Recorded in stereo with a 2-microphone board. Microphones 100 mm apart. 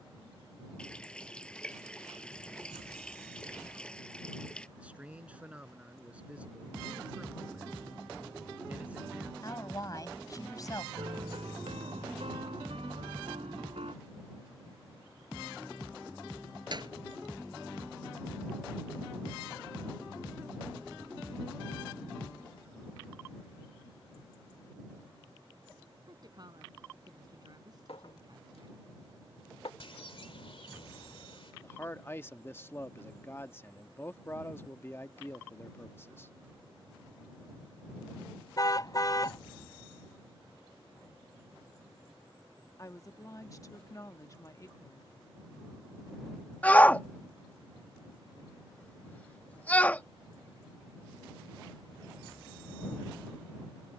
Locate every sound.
0.8 s a running tap: 10° left (ahead or behind)
4.8 s a man speaking: 15° right (ahead or behind)
9.4 s a woman speaking: 40° left (ahead or behind)
11.0 s a piano: 85° right
16.7 s a clap: 50° right (ahead or behind)
26.1 s a woman speaking: 45° right (ahead or behind)
27.9 s a clink: 75° left (ahead or behind)
29.8 s a bird: 65° left (ahead or behind)
31.6 s a man speaking: 25° left (ahead or behind)
38.6 s a car horn: 40° left (ahead or behind)
42.8 s a woman speaking: 35° left (ahead or behind)
46.6 s a shout: 15° left (ahead or behind)